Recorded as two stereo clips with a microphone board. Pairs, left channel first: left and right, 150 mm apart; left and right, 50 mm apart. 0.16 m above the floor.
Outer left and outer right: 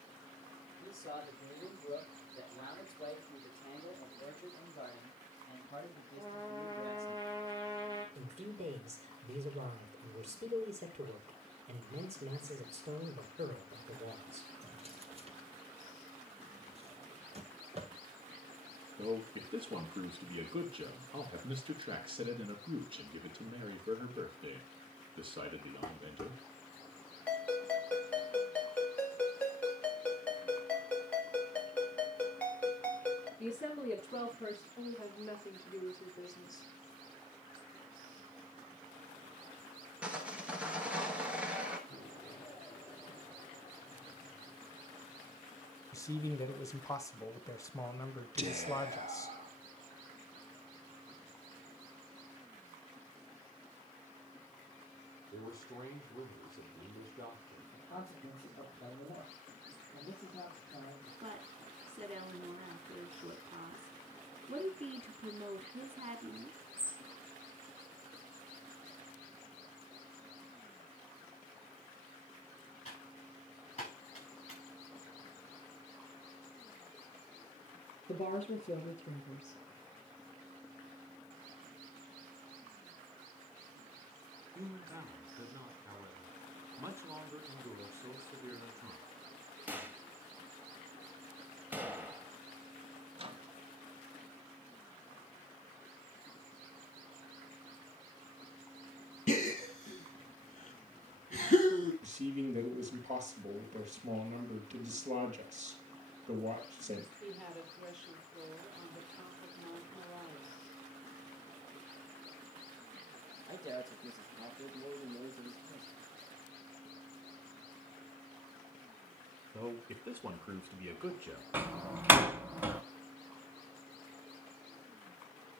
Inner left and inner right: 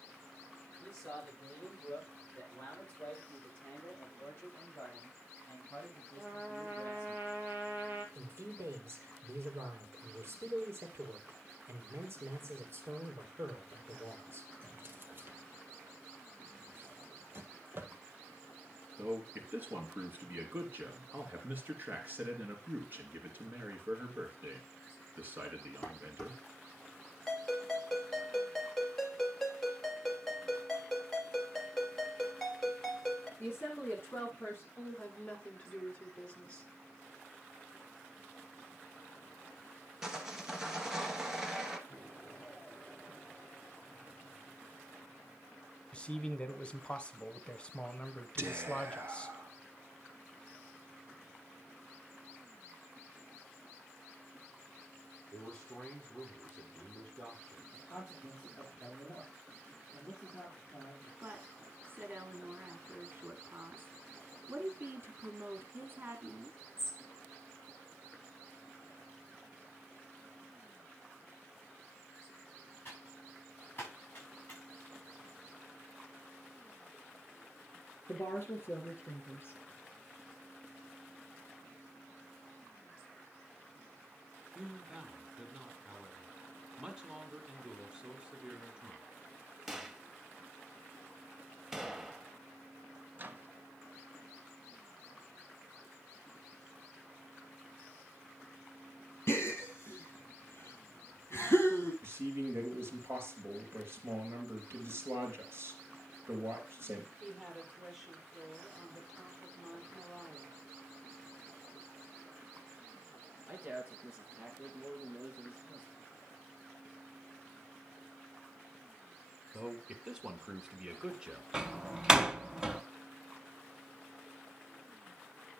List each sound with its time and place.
0.8 s a man speaking: 25° left (ahead or behind), 7.5 m; by 7.2 s 50° left (ahead or behind), 6.5 m
6.2 s a trumpet: 25° right (ahead or behind), 3 m
8.2 s a man speaking: 45° right (ahead or behind), 3 m
14.6 s a drawer: 45° right (ahead or behind), 1.4 m
19.0 s a man speaking: 35° right (ahead or behind), 2.5 m
25.8 s dishes clattering: 20° left (ahead or behind), 4 m
27.3 s a ringtone: 10° left (ahead or behind), 2.5 m
33.4 s a woman speaking: 45° left (ahead or behind), 7 m
34.8 s a woman speaking: 25° left (ahead or behind), 2.5 m
40.0 s sawing: 5° right (ahead or behind), 1.7 m
41.9 s an explosion: 35° left (ahead or behind), 8 m
45.9 s a man speaking: 20° left (ahead or behind), 1.1 m
48.4 s whispering: 50° right (ahead or behind), 1.7 m
55.3 s a man speaking: 25° left (ahead or behind), 6 m
57.7 s a man speaking: 20° left (ahead or behind), 4.5 m
61.2 s a woman speaking: 45° right (ahead or behind), 2.0 m
66.8 s a bird: 10° left (ahead or behind), 2 m
72.8 s typing on a keyboard: 45° left (ahead or behind), 6 m
78.1 s a woman speaking: 50° left (ahead or behind), 3 m
84.5 s a man speaking: 20° right (ahead or behind), 1.5 m
89.7 s a gunshot: 10° right (ahead or behind), 1.0 m
93.2 s a microwave: 40° right (ahead or behind), 1.0 m
99.3 s a gasp: 55° left (ahead or behind), 2.5 m
102.0 s a man speaking: 50° right (ahead or behind), 3 m
107.2 s a woman speaking: centre (ahead or behind), 4 m
113.5 s a man speaking: 25° right (ahead or behind), 3 m
119.5 s a man speaking: 15° right (ahead or behind), 1.3 m
121.5 s a door slam: 15° right (ahead or behind), 0.7 m